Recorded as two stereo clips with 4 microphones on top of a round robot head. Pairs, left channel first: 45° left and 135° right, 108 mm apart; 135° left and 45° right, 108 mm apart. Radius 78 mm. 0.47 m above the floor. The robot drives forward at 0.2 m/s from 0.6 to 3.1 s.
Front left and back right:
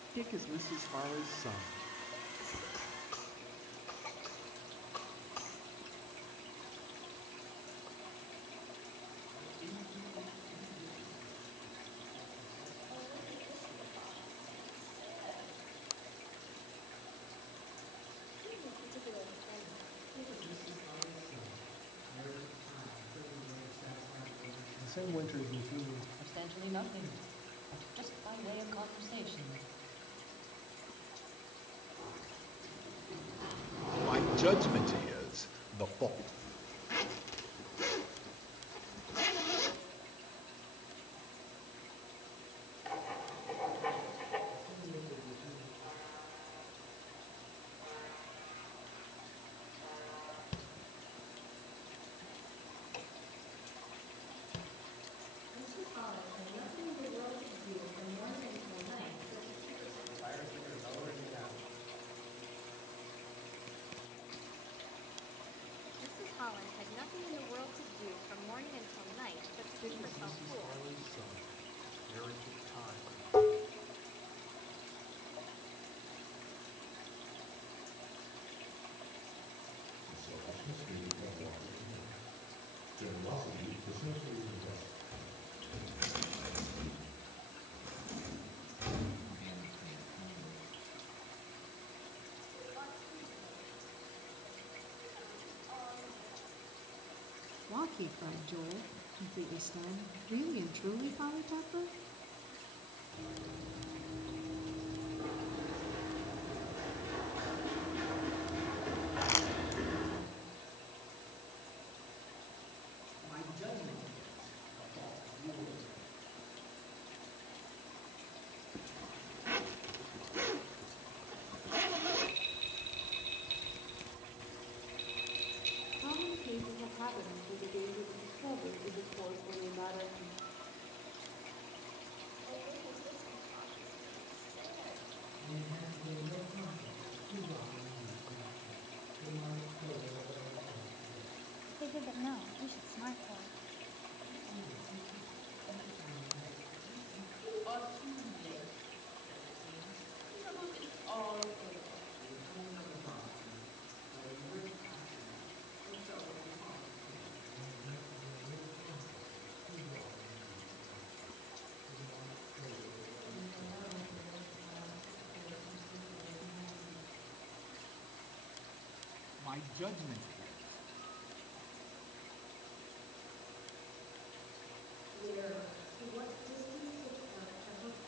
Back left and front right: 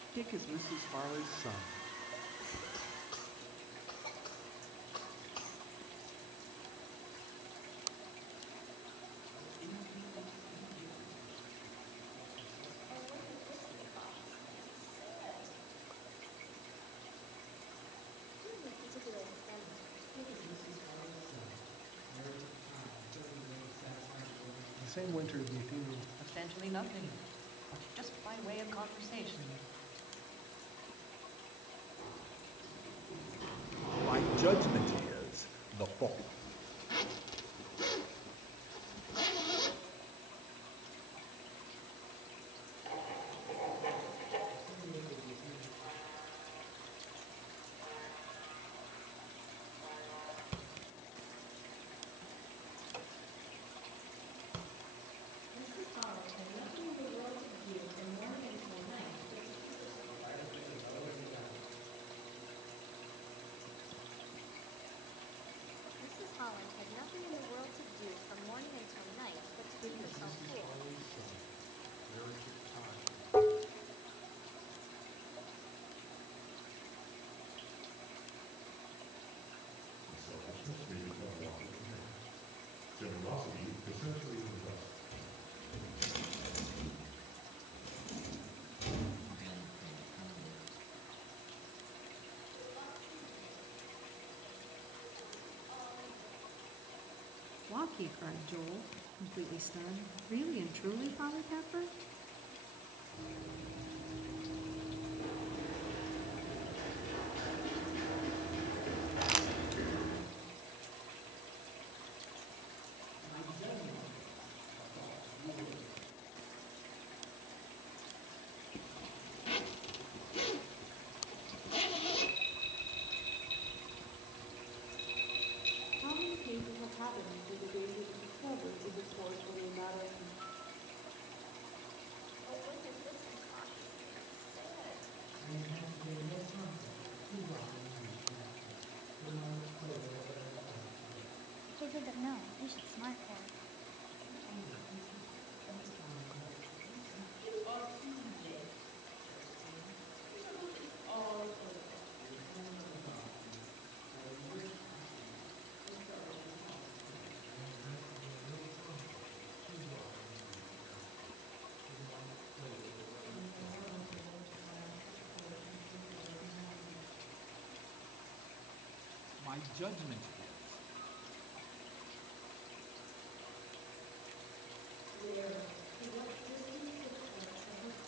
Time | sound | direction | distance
0.1 | a man speaking | 95° right | 0.7 m
2.4 | a cough | 100° left | 1.0 m
9.3 | a man speaking | 120° left | 4 m
12.9 | a woman speaking | 165° right | 3.5 m
18.4 | a woman speaking | 70° left | 1.5 m
20.1 | a man speaking | 170° left | 6.5 m
24.8 | a man speaking | 35° left | 0.9 m
26.2 | a man speaking | 145° right | 1.3 m
32.0 | a sliding door | 160° left | 3.5 m
34.0 | a man speaking | 125° left | 0.7 m
36.2 | a zipper | 100° left | 0.8 m
42.9 | writing | 125° left | 3 m
44.5 | a man speaking | 160° right | 5.5 m
45.8 | a buzzer | 170° right | 9.5 m
50.5 | a rattle | 25° left | 0.7 m
55.5 | a woman speaking | 175° left | 7 m
60.1 | a man speaking | 130° left | 3.5 m
66.0 | a woman speaking | 110° left | 0.9 m
69.8 | a man speaking | 125° left | 1.8 m
73.3 | dishes clattering | 85° left | 0.5 m
80.1 | a man speaking | 145° right | 8 m
85.1 | a cupboard door | 155° left | 2.5 m
89.3 | a man speaking | 50° left | 2.5 m
92.5 | a woman speaking | 160° left | 3.5 m
97.7 | a woman speaking | 115° right | 0.9 m
103.1 | running footsteps | 175° left | 6.5 m
109.2 | crumpling | 30° left | 1.2 m
113.2 | a man speaking | 140° left | 5.5 m
118.8 | a zipper | 160° left | 0.5 m
122.1 | a rattle | 150° right | 2 m
126.0 | a woman speaking | 90° left | 1.2 m
130.4 | a piano | 145° right | 9 m
132.5 | a woman speaking | 155° right | 2 m
135.4 | a man speaking | 165° right | 5.5 m
141.7 | a woman speaking | 10° left | 0.7 m
144.2 | a woman speaking | 150° right | 3 m
147.4 | a woman speaking | 125° left | 4 m
152.2 | a man speaking | 145° left | 6 m
157.5 | a man speaking | 145° right | 7 m
163.3 | a woman speaking | 165° left | 4 m
169.4 | a man speaking | 90° right | 0.8 m
170.9 | a piano | 150° right | 2.0 m
175.1 | a woman speaking | 160° left | 4.5 m